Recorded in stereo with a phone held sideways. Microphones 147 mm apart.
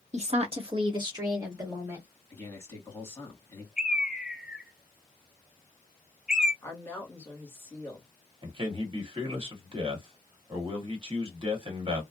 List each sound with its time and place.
0.1 s a woman speaking: 50° right (ahead or behind), 0.8 m; by 2.1 s 15° right (ahead or behind), 2 m
2.3 s a man speaking: 15° left (ahead or behind), 1.7 m
3.8 s a bird: 5° right (ahead or behind), 0.6 m
6.6 s a woman speaking: 15° left (ahead or behind), 2 m
8.4 s a man speaking: 35° right (ahead or behind), 1.5 m